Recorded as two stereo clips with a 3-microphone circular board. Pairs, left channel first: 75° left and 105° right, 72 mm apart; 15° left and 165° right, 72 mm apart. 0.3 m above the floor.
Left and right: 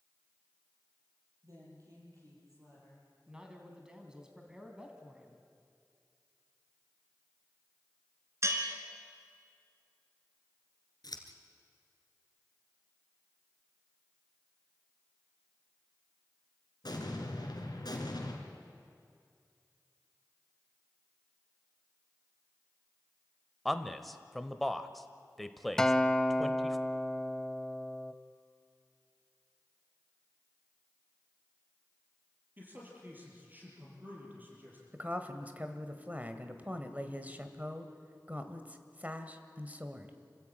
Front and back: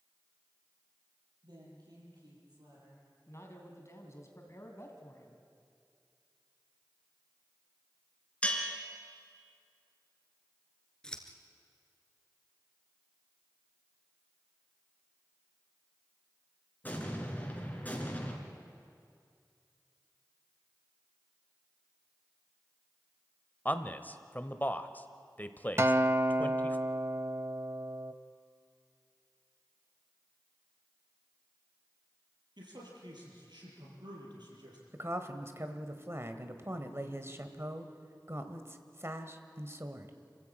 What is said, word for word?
Neither would the damsels prepare a bed for him. On this, from the box, they placed twenty. If such cases should come early to suggest... The coffin was covered with a flag, and upon it lay his chapeau, gauntlets, sash, and sword.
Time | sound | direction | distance
1.4 | a woman speaking | 145° right | 9.5 m
3.3 | a man speaking | 30° right | 3 m
8.4 | a bell | 60° right | 2 m
11.0 | scissors | 95° left | 1.9 m
16.8 | an explosion | 80° left | 3 m
23.6 | a man speaking | 10° right | 0.9 m
25.8 | a guitar | 155° left | 0.7 m
32.6 | a man speaking | 170° right | 6 m
34.9 | a woman speaking | 155° right | 1.4 m